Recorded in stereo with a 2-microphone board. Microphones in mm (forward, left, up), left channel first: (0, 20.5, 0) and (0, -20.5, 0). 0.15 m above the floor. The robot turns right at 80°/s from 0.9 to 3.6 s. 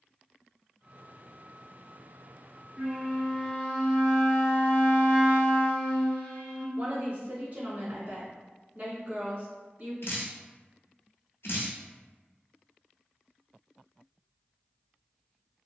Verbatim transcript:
One of these city gentlemen, I bet. Naked girls, beauty.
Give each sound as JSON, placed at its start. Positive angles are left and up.
{"t": 2.8, "sound": "a flute", "azimuth_deg": -20, "distance_m": 0.8}
{"t": 6.8, "sound": "a woman speaking", "side_deg": -40, "distance_m": 1.3}
{"t": 10.0, "sound": "dripping", "side_deg": 75, "distance_m": 0.8}